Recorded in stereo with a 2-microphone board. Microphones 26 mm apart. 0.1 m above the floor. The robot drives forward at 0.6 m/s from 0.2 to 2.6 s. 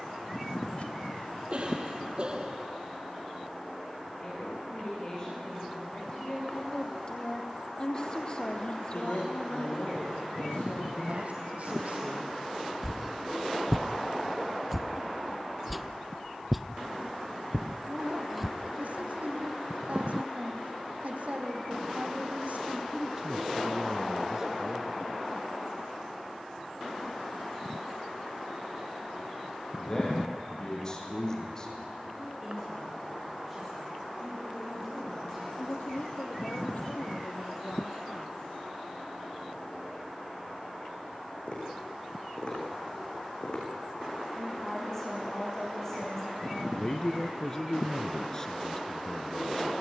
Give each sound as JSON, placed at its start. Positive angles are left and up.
{"t": 1.5, "sound": "a cough", "side_deg": -45, "distance_m": 3.5}
{"t": 4.2, "sound": "a woman speaking", "side_deg": 30, "distance_m": 9.0}
{"t": 6.7, "sound": "a woman speaking", "side_deg": 35, "distance_m": 3.0}
{"t": 8.9, "sound": "a man speaking", "side_deg": 65, "distance_m": 8.0}
{"t": 10.9, "sound": "a woman speaking", "side_deg": -60, "distance_m": 3.0}
{"t": 12.8, "sound": "a whoosh", "side_deg": -5, "distance_m": 0.6}
{"t": 17.9, "sound": "a woman speaking", "side_deg": -60, "distance_m": 4.0}
{"t": 22.9, "sound": "a man speaking", "side_deg": -20, "distance_m": 1.4}
{"t": 29.8, "sound": "a man speaking", "side_deg": 30, "distance_m": 5.5}
{"t": 32.1, "sound": "a woman speaking", "side_deg": -10, "distance_m": 8.5}
{"t": 35.6, "sound": "a woman speaking", "side_deg": 65, "distance_m": 3.0}
{"t": 41.5, "sound": "tapping", "side_deg": 45, "distance_m": 6.5}
{"t": 44.4, "sound": "a woman speaking", "side_deg": 15, "distance_m": 7.0}
{"t": 46.7, "sound": "a man speaking", "side_deg": 25, "distance_m": 1.2}